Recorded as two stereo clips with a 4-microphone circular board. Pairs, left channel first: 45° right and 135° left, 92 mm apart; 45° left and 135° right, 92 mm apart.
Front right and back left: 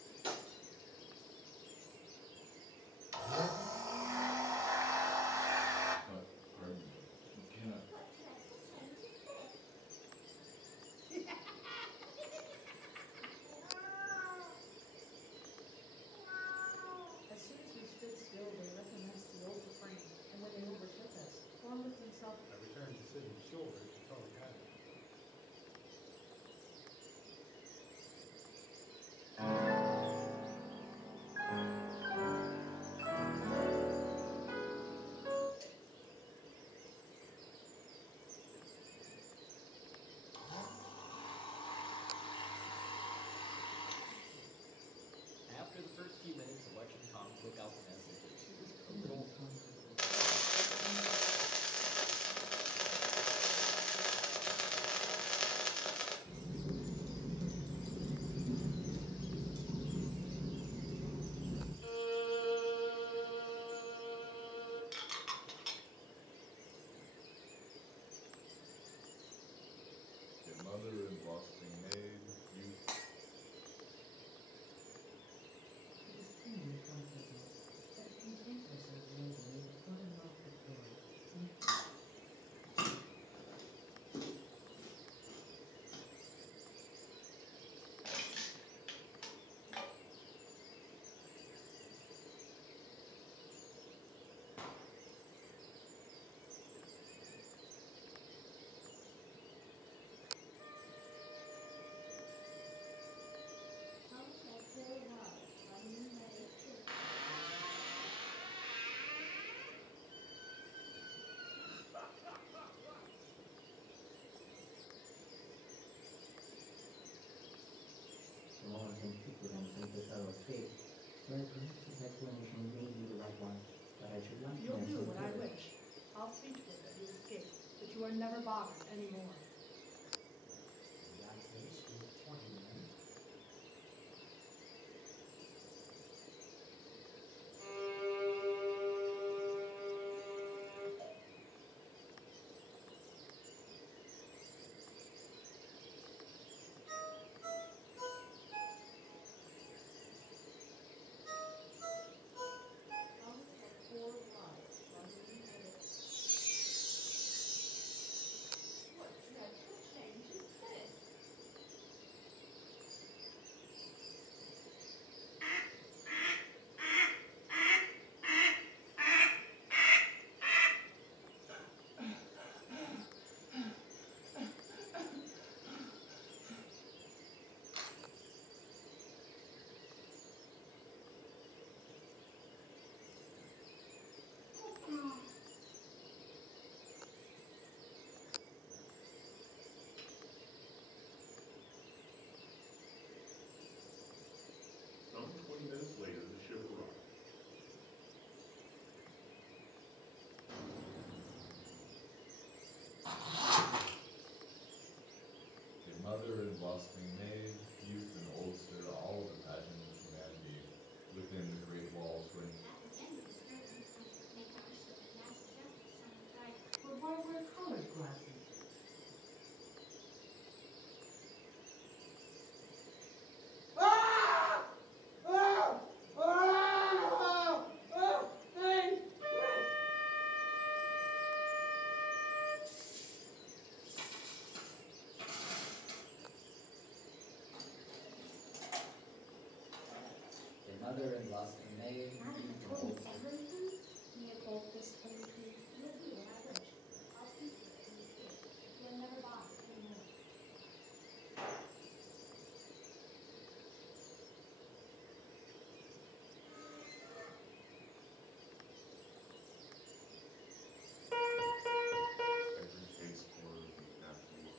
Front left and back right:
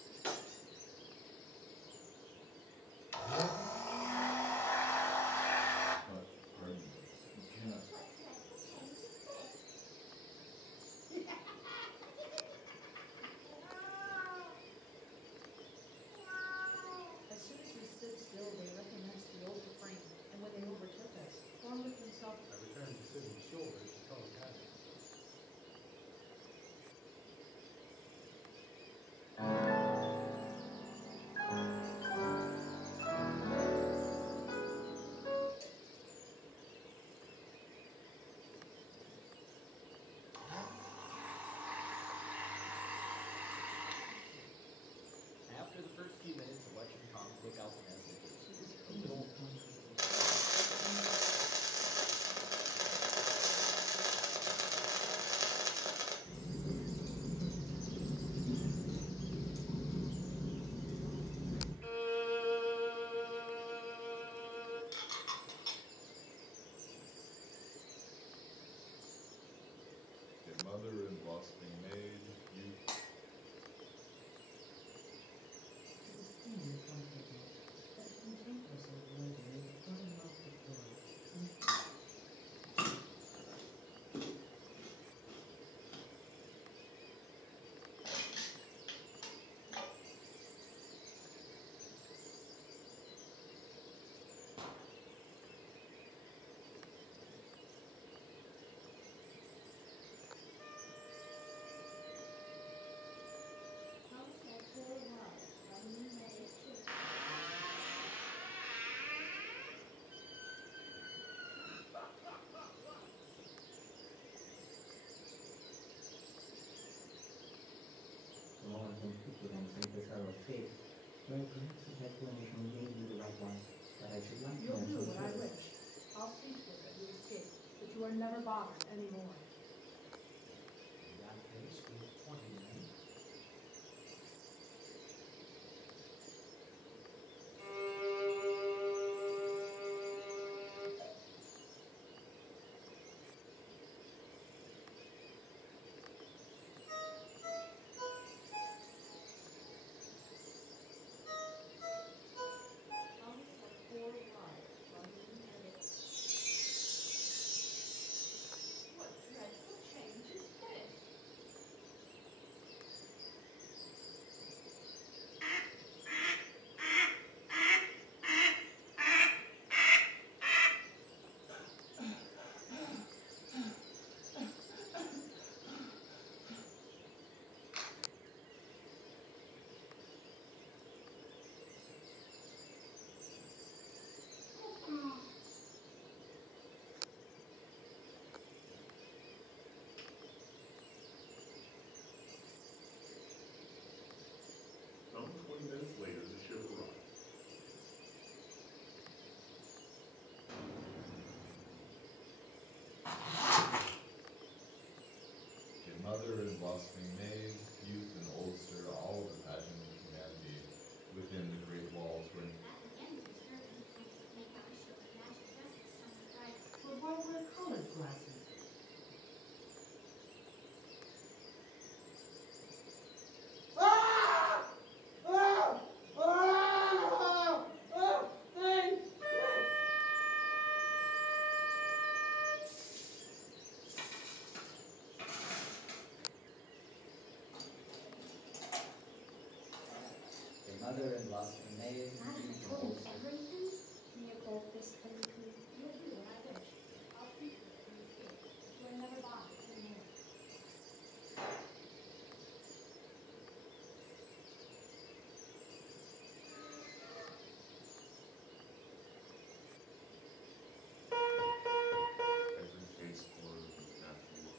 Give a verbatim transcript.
But pardon me, you cannot. What can I pretend to say? As soon as we stood still, they recommenced the old refrain, and when they overtook us, Thornwick himself, I returned to Sydney's shoulder to tell the captain. After the first few minutes of watching Tom cook out the messages, he was a little uncomfortable. Your mother and lusting maid, you... It was thin and comfortable, but the cantankerous old lady made a further knock at the door. And Tom said so hard, Tommy had it too. Rawson picked with him since the fellow's fate. Well, perhaps his explanation may be the right one, but I should like to You'll do what I wish. I'll see to it that you escape, that you are never bothered anymore. In that case, with twenty men. Thomas had four wives, while you had it. What dreadful change is this? Some twenty minutes later, the ship arrived. Your mother and lusting maid, youth and oldster, all of the passions of humanity within the great walls were... Back again to disturb you when it would make our show of natural justice so much brighter. But why wear colored glasses? Your mother and lusting maid. Madam, I told you everything. Leopold hissed from between. You'll do what I wish. I'll see to it that you escape, that you are never bothered anymore. Every face quarter we've had for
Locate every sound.
0.2 s breaking glass: 120° left, 2 m
3.1 s a blender: 95° left, 0.7 m
6.1 s a man speaking: 90° left, 2.0 m
7.9 s a woman speaking: 170° left, 1.1 m
11.1 s laughter: 45° left, 1.2 m
13.4 s a cat meowing: 110° left, 3 m
17.3 s a woman speaking: 65° right, 1.2 m
22.5 s a man speaking: 80° right, 0.8 m
29.4 s a piano: 80° left, 1.0 m
35.6 s dishes clattering: 90° left, 2.5 m
40.3 s a blender: 60° right, 0.5 m
45.5 s a man speaking: 15° left, 0.9 m
48.5 s a woman speaking: 90° left, 1.6 m
50.0 s frying: 115° right, 0.7 m
56.3 s a crack: 95° left, 1.2 m
61.8 s a violin: 25° right, 0.5 m
64.9 s dishes clattering: 50° left, 0.7 m
70.5 s a man speaking: 155° left, 0.8 m
72.9 s breaking glass: 70° left, 1.5 m
76.1 s a woman speaking: 110° left, 1.2 m
81.6 s chewing: 15° right, 1.3 m
88.0 s crushing: 35° left, 1.7 m
94.6 s an explosion: 115° right, 0.9 m
100.6 s a flute: 125° left, 0.9 m
104.1 s a woman speaking: 75° left, 3 m
106.9 s a squeak: 155° left, 0.8 m
111.9 s laughter: 95° left, 2.5 m
118.6 s a man speaking: 100° left, 1.5 m
124.5 s a woman speaking: 50° left, 1.1 m
131.0 s a man speaking: 150° left, 1.3 m
137.6 s a violin: 130° left, 2 m
141.0 s a cowbell: 95° left, 2.5 m
146.9 s a ringtone: 80° left, 2.5 m
153.1 s a woman speaking: 145° left, 2.5 m
155.8 s a chime: 110° left, 2.5 m
158.9 s a woman speaking: 125° left, 2 m
162.8 s a bird: 60° right, 0.9 m
165.4 s a scream: 20° right, 0.9 m
171.5 s breathing: 70° left, 1.1 m
177.7 s a camera shutter: 150° left, 0.8 m
184.6 s a child speaking: 95° left, 2.5 m
190.0 s a finger snap: 95° left, 3 m
195.1 s a man speaking: 95° left, 3 m
200.5 s an explosion: 140° left, 2 m
203.1 s a zipper: 110° left, 0.7 m
205.8 s a man speaking: 145° left, 2.5 m
212.6 s a woman speaking: 125° left, 3 m
216.8 s a woman speaking: 65° left, 2.5 m
223.8 s a scream: 175° right, 1.8 m
229.2 s a flute: 125° left, 3 m
232.7 s a dropped coin: 110° left, 2.5 m
237.5 s keys jangling: 90° left, 1.3 m
240.7 s a man speaking: 135° left, 1.7 m
242.2 s a woman speaking: 175° left, 1.2 m
245.6 s a woman speaking: 115° left, 2.5 m
251.4 s a gunshot: 85° left, 2.5 m
256.4 s a squeak: 110° left, 3 m
261.1 s an alarm: 155° right, 2 m
262.5 s a man speaking: 80° left, 1.6 m